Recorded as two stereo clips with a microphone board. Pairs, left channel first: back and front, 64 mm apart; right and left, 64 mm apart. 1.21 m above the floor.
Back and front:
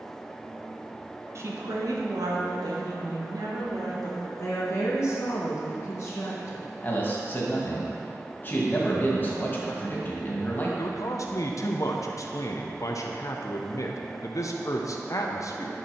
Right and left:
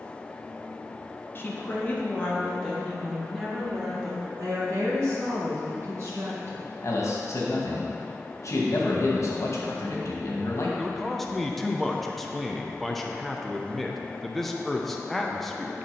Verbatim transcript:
She prayed while but you know never read a book. They are very solid and constructive. Alice said nothing. She had never been so much contradicted in her life. It would cost me too much explaining if I should have to admit that this Earth's atmosphere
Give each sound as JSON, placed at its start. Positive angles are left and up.
{"t": 1.4, "sound": "a woman speaking", "azimuth_deg": -40, "distance_m": 1.3}
{"t": 4.4, "sound": "a woman speaking", "azimuth_deg": 135, "distance_m": 1.9}
{"t": 6.8, "sound": "a man speaking", "azimuth_deg": -125, "distance_m": 1.8}
{"t": 10.8, "sound": "a man speaking", "azimuth_deg": -175, "distance_m": 0.7}